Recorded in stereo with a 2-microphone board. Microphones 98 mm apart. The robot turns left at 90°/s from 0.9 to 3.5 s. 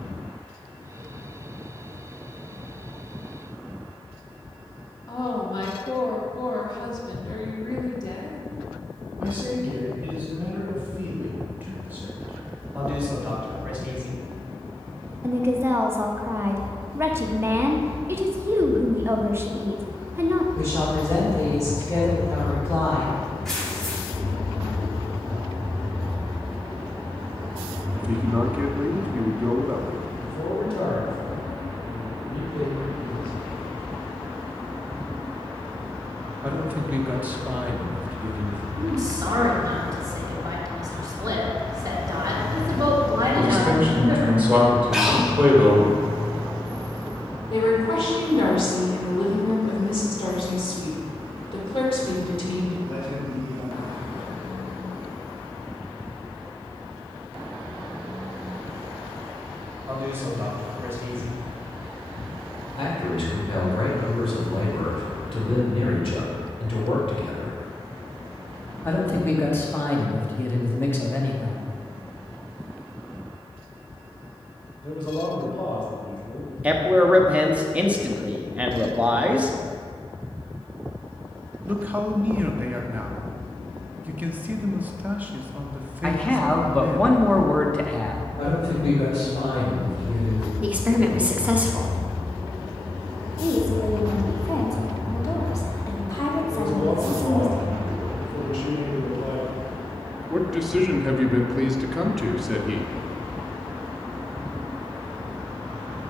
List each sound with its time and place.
5.1 s a woman speaking: 40° left (ahead or behind), 1.2 m
9.2 s a man speaking: 20° right (ahead or behind), 1.8 m
12.7 s a man speaking: 15° right (ahead or behind), 1.9 m
15.2 s a woman speaking: 25° right (ahead or behind), 0.6 m
20.6 s a woman speaking: 30° left (ahead or behind), 2.5 m
23.4 s tearing paper: 5° left (ahead or behind), 1.5 m
28.0 s a man speaking: 15° right (ahead or behind), 0.7 m
30.2 s a man speaking: 60° left (ahead or behind), 2.5 m
36.4 s a man speaking: 15° right (ahead or behind), 0.8 m
38.8 s a woman speaking: 35° right (ahead or behind), 1.4 m
43.4 s a man speaking: 15° right (ahead or behind), 1.6 m
44.9 s breathing: 5° right (ahead or behind), 0.8 m
47.5 s a woman speaking: 60° left (ahead or behind), 1.9 m
52.9 s a man speaking: 50° left (ahead or behind), 2.5 m
59.9 s a man speaking: 25° right (ahead or behind), 1.3 m
62.8 s a man speaking: 65° left (ahead or behind), 2.5 m
68.8 s a man speaking: 20° left (ahead or behind), 0.8 m
74.8 s a man speaking: 50° left (ahead or behind), 2 m
76.6 s a man speaking: 15° right (ahead or behind), 0.6 m
81.7 s a man speaking: 15° right (ahead or behind), 0.6 m
86.0 s a man speaking: 10° left (ahead or behind), 0.7 m
88.4 s a man speaking: 70° left (ahead or behind), 2 m
90.6 s a woman speaking: 15° right (ahead or behind), 0.8 m
93.4 s a woman speaking: 35° left (ahead or behind), 1.0 m
96.5 s a man speaking: 65° left (ahead or behind), 1.9 m
100.3 s a man speaking: 5° right (ahead or behind), 0.6 m